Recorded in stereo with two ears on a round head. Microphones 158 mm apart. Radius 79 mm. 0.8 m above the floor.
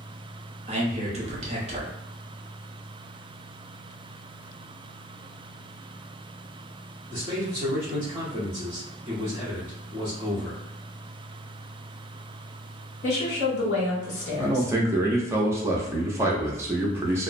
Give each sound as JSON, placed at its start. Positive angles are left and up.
{"t": 0.7, "sound": "a man speaking", "side_deg": -40, "distance_m": 1.0}
{"t": 7.1, "sound": "a man speaking", "side_deg": -10, "distance_m": 1.0}
{"t": 13.0, "sound": "a woman speaking", "side_deg": 65, "distance_m": 1.5}
{"t": 14.4, "sound": "a man speaking", "side_deg": -15, "distance_m": 0.6}